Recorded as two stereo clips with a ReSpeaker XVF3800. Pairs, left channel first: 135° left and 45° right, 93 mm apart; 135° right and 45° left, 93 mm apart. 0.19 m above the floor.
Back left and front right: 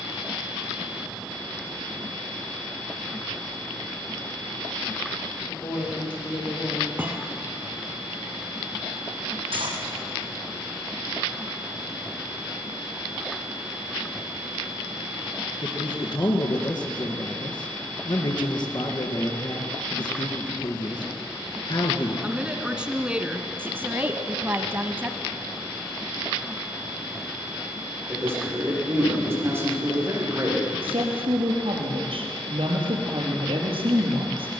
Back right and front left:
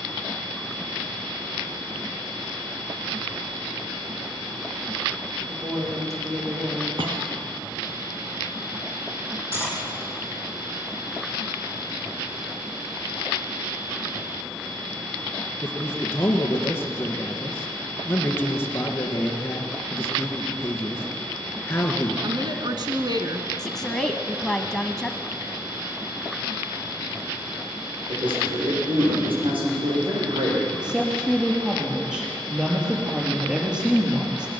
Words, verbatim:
Which means the tone of the estrogen levels. I'm reaching the spot where they have disputed pages. How he? A minute or two later. Six or eight, replied Johnny Chuck. It was clear William was passing through a very great, sexually published, love the party had ever seen once.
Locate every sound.
5.5 s a woman speaking: 105° left, 7 m
7.0 s a thud: 25° left, 2.5 m
9.5 s cutlery clinking: 20° right, 4.5 m
15.6 s a man speaking: 165° left, 3 m
22.2 s a woman speaking: 35° left, 1.7 m
23.6 s a woman speaking: 60° right, 1.0 m
28.1 s a man speaking: 20° left, 9.5 m
30.7 s a woman speaking: 35° right, 4.5 m